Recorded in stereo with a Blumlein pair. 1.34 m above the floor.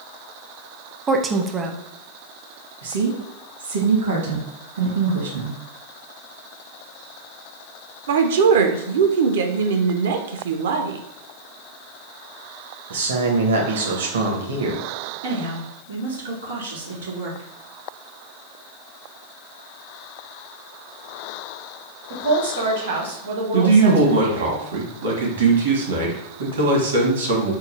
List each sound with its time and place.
1.1 s a woman speaking: 15° right, 0.6 m
2.8 s a woman speaking: 65° right, 1.6 m
8.1 s a woman speaking: 60° right, 0.6 m
12.9 s a man speaking: 65° right, 1.0 m
15.2 s a woman speaking: 65° right, 1.9 m
22.1 s a woman speaking: 65° right, 1.3 m
23.5 s a man speaking: 65° right, 1.6 m